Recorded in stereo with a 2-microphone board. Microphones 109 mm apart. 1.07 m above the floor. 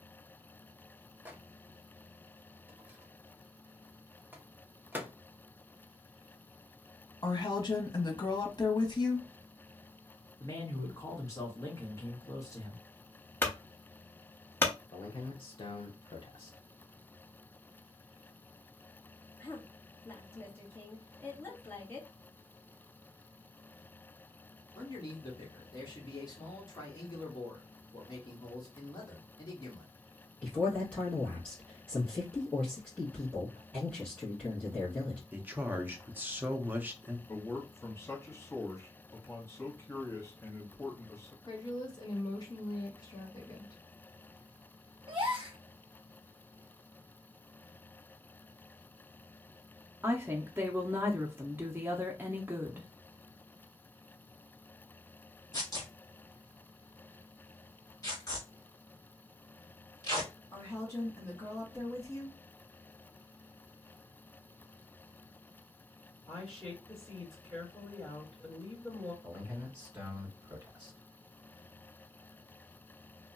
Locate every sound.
1.2 s a microwave: 15° right (ahead or behind), 0.6 m
7.2 s a woman speaking: 40° left (ahead or behind), 0.9 m
10.4 s a man speaking: 30° left (ahead or behind), 1.3 m
13.4 s a clunk: 20° left (ahead or behind), 0.6 m
14.9 s a man speaking: 45° left (ahead or behind), 0.6 m
19.4 s a woman speaking: 15° left (ahead or behind), 1.2 m
24.8 s a man speaking: 35° left (ahead or behind), 1.2 m
30.4 s a man speaking: 10° left (ahead or behind), 1.3 m
35.3 s a man speaking: 20° right (ahead or behind), 0.6 m
37.3 s a man speaking: 25° left (ahead or behind), 1.1 m
41.4 s a woman speaking: 40° left (ahead or behind), 1.5 m
45.1 s a gasp: 50° right (ahead or behind), 0.8 m
50.0 s a woman speaking: 20° right (ahead or behind), 0.5 m
55.5 s tearing paper: 30° left (ahead or behind), 1.7 m
60.5 s a woman speaking: 25° left (ahead or behind), 1.2 m
66.3 s a woman speaking: 5° left (ahead or behind), 1.6 m
69.2 s a man speaking: 25° right (ahead or behind), 1.6 m